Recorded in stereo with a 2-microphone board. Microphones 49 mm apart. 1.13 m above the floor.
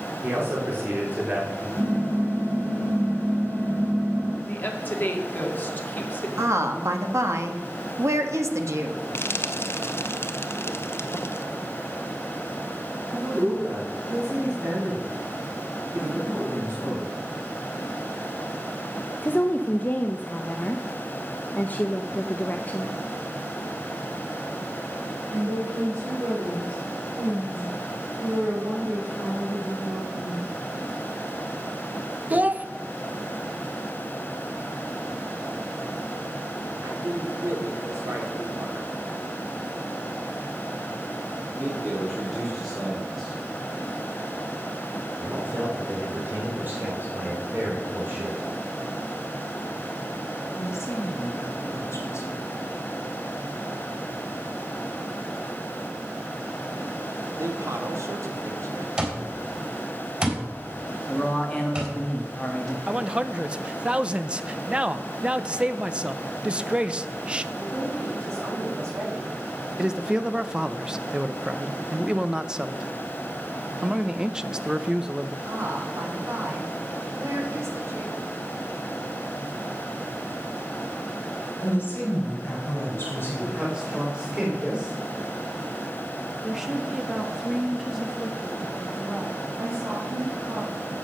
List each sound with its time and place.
0.2 s a man speaking: 55° right (ahead or behind), 3.5 m; by 1.7 s 40° right (ahead or behind), 3.5 m
1.8 s typing on a keyboard: 55° right (ahead or behind), 4.5 m
4.5 s a woman speaking: 40° left (ahead or behind), 2 m
6.4 s a woman speaking: 80° right, 1.5 m
9.2 s frying: 55° left (ahead or behind), 0.8 m
13.1 s a man speaking: 60° right (ahead or behind), 5.5 m
19.2 s a woman speaking: 40° left (ahead or behind), 0.6 m
25.3 s a woman speaking: 85° right, 4.5 m
32.3 s a child speaking: 35° right (ahead or behind), 0.7 m
36.8 s a man speaking: 80° right, 3.5 m
41.5 s a man speaking: 5° left (ahead or behind), 3.5 m
45.2 s a man speaking: 45° right (ahead or behind), 3 m
50.5 s a woman speaking: 70° left (ahead or behind), 2 m
57.4 s a man speaking: 75° right (ahead or behind), 1.6 m
59.0 s an alarm clock: 25° right (ahead or behind), 4.5 m
61.1 s a man speaking: 15° left (ahead or behind), 1.6 m
62.9 s a man speaking: 20° right (ahead or behind), 0.7 m
67.5 s a woman speaking: 85° right, 8 m
69.8 s a man speaking: 15° right (ahead or behind), 0.7 m
75.5 s a woman speaking: 60° right (ahead or behind), 3.5 m
81.6 s a woman speaking: 55° left (ahead or behind), 4.5 m
83.4 s a man speaking: 20° right (ahead or behind), 3 m
86.4 s a woman speaking: 5° right (ahead or behind), 1.7 m
89.6 s a woman speaking: 55° right (ahead or behind), 2.5 m